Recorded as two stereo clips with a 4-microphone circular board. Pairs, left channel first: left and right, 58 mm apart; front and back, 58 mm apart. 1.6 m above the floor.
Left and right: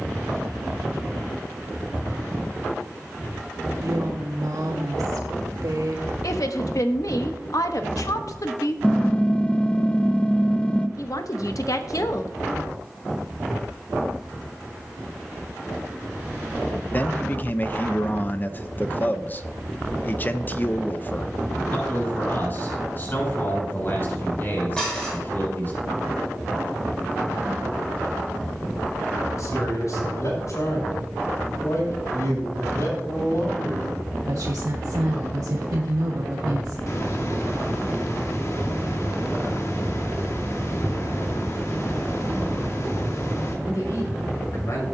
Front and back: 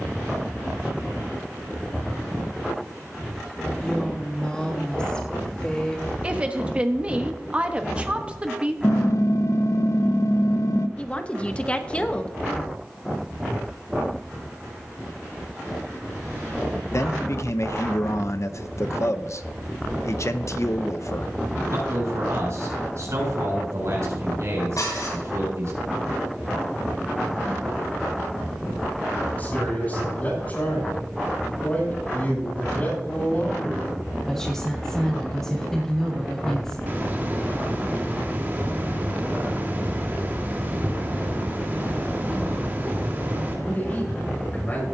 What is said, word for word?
Your mom's favorite. If it had been me, I'd have chopped the beef. He wanted you to get killed. Then he became a hanger-on at the clubs, a genteel loafer. Luckily for us, snowfall of the last few days killed these. Serious yet charming, quite mute and yet no longer. But she sat silent as if thinking over her face.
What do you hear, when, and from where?
3.8 s a woman speaking: 75° right, 2.5 m
6.2 s a woman speaking: 110° left, 1.2 m
8.8 s typing on a keyboard: 20° left, 0.7 m
11.0 s a woman speaking: 70° left, 1.0 m
16.9 s a man speaking: 30° left, 0.8 m
21.7 s a man speaking: 145° left, 7 m
24.8 s dishes clattering: 10° left, 6.5 m
29.4 s a man speaking: 55° left, 6.5 m
34.3 s a woman speaking: 85° right, 1.5 m
36.9 s a hiss: 125° left, 2.0 m
43.7 s a man speaking: 55° left, 5.5 m